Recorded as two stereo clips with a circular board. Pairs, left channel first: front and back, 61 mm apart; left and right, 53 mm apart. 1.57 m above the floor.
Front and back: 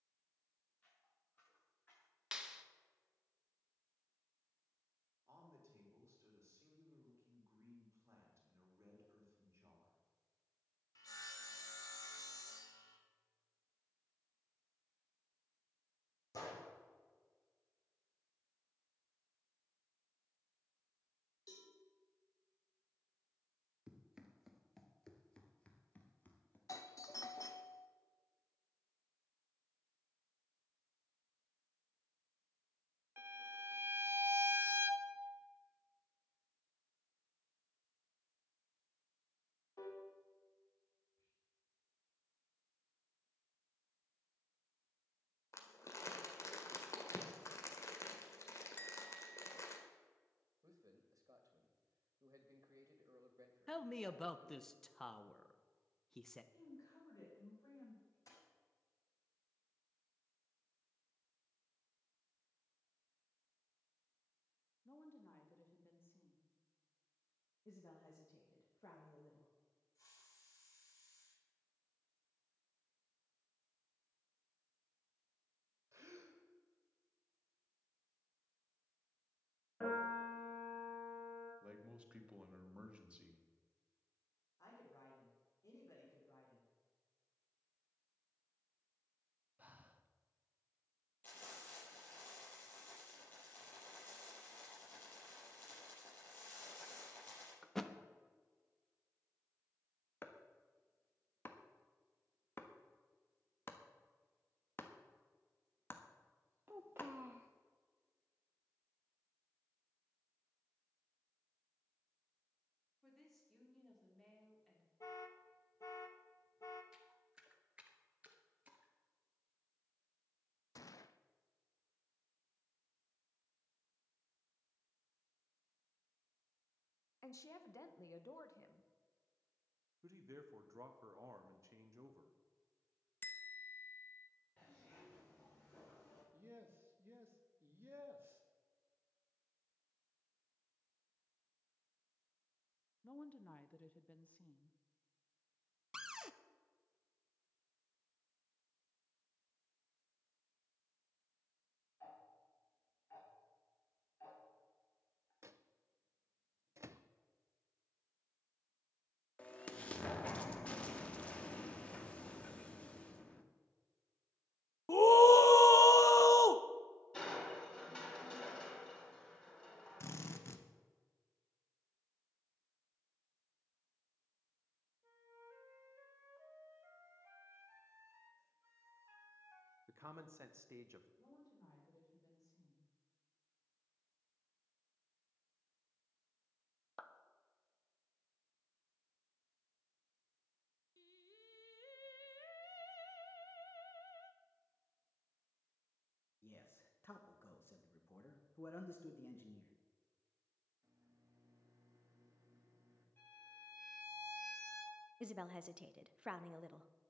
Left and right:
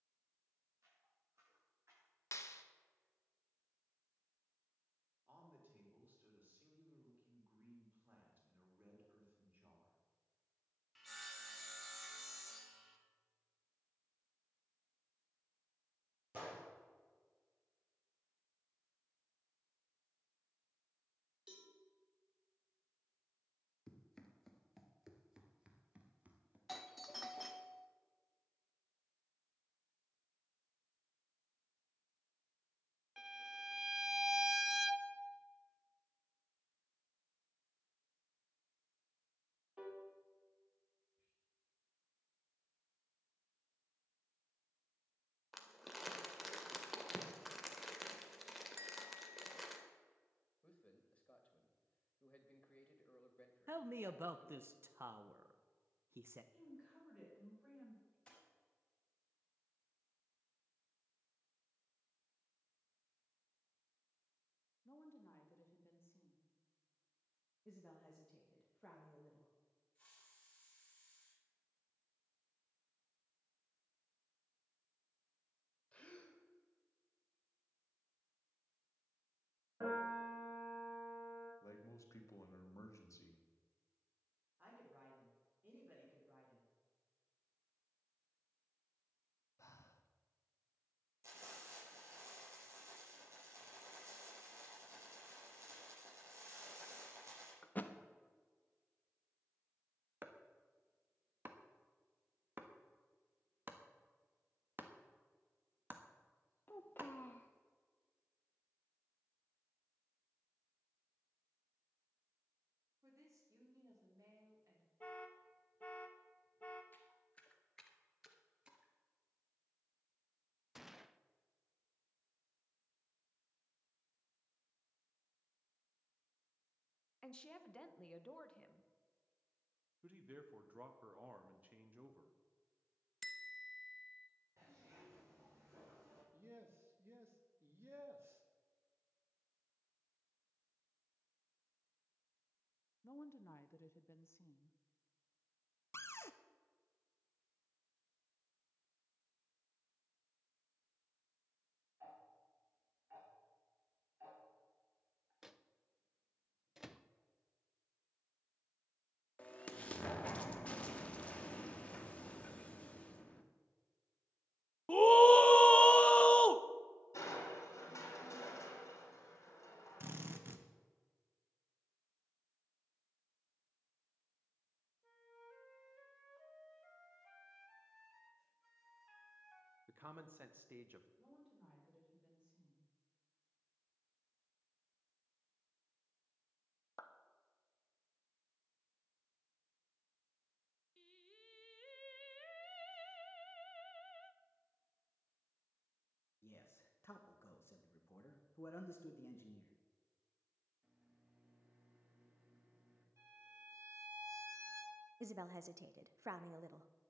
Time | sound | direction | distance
0.8 | footsteps | 65° right | 7.5 m
2.3 | a clap | 100° left | 1.2 m
5.3 | a man speaking | 140° right | 4 m
10.9 | sawing | straight ahead | 2 m
16.3 | a gunshot | 25° right | 7 m
21.5 | a cowbell | 15° right | 4 m
23.9 | running footsteps | 140° left | 1.6 m
26.7 | a doorbell | straight ahead | 1.1 m
33.2 | a violin | 165° right | 0.6 m
39.8 | a piano | 20° right | 2.5 m
41.2 | whispering | 30° right | 5 m
45.5 | crumpling | straight ahead | 1.8 m
48.8 | a bell | 55° right | 0.9 m
50.6 | a man speaking | 160° left | 1.9 m
53.7 | a man speaking | 80° right | 0.7 m
56.5 | a woman speaking | 15° right | 6 m
58.3 | a dropped coin | 20° left | 4 m
64.8 | a woman speaking | 50° left | 2.5 m
67.7 | a woman speaking | 10° left | 2 m
70.0 | a hiss | 25° left | 4.5 m
75.9 | a gasp | 155° left | 2 m
79.8 | a piano | 70° right | 6.5 m
81.6 | a man speaking | 105° left | 2.0 m
84.6 | a man speaking | 30° right | 4.5 m
89.6 | breathing | 115° left | 0.9 m
91.2 | frying | 60° right | 7.5 m
97.6 | a thud | 75° left | 0.9 m
100.2 | chopping | 45° right | 1.4 m
106.7 | a child speaking | 135° left | 0.9 m
113.0 | a woman speaking | 85° right | 4.5 m
115.0 | an alarm | 30° left | 1.3 m
116.9 | footsteps | 105° left | 1.8 m
120.8 | a gunshot | straight ahead | 0.5 m
127.2 | a woman speaking | 20° left | 1.1 m
130.0 | a man speaking | 145° right | 1.1 m
133.2 | a bell | straight ahead | 0.9 m
134.6 | a zipper | 65° right | 6 m
136.3 | a man speaking | 130° right | 2 m
143.0 | a woman speaking | 60° left | 0.7 m
145.9 | a cupboard door | 105° left | 0.6 m
152.0 | ticking | 50° right | 3.5 m
155.4 | a microwave | 165° right | 0.5 m
159.4 | an explosion | 50° left | 1.2 m
164.9 | a scream | 25° left | 0.8 m
167.1 | crushing | 75° left | 4 m
170.0 | a drill | 45° right | 1.1 m
175.0 | a flute | 175° right | 1.8 m
179.9 | a man speaking | 135° right | 1.1 m
181.2 | a woman speaking | 20° right | 6 m
187.0 | a clap | 70° left | 1.0 m
191.0 | singing | 20° left | 0.6 m
196.4 | a man speaking | 50° left | 1.4 m
200.8 | a microwave | 150° right | 2 m
203.2 | a violin | 55° right | 6.5 m
205.2 | a woman speaking | 105° right | 0.7 m